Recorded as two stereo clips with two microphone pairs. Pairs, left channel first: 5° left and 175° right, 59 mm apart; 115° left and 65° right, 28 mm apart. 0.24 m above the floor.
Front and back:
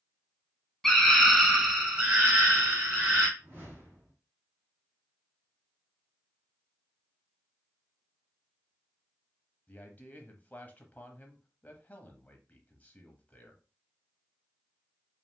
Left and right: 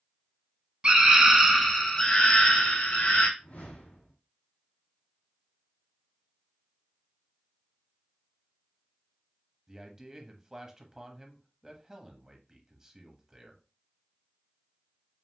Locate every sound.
0.8 s a scream: 75° right, 1.5 m; by 3.3 s 115° left, 2.5 m
3.4 s a whoosh: 125° left, 2.5 m
9.7 s a man speaking: 20° right, 1.0 m